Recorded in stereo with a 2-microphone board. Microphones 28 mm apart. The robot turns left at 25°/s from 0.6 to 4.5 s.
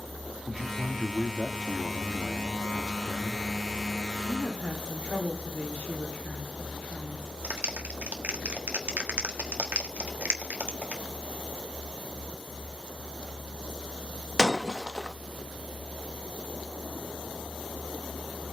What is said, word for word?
Would you find your way back to your own land, Miss Karen? She has had some trouble today, she returned with the train.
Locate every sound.
0.5 s a man speaking: 150° right, 2 m; by 3.5 s 140° left, 2 m
4.3 s a woman speaking: 65° left (ahead or behind), 3 m; by 7.3 s 70° left (ahead or behind), 3 m
7.4 s a clap: 75° right (ahead or behind), 1.5 m
14.4 s breaking glass: 25° right (ahead or behind), 0.7 m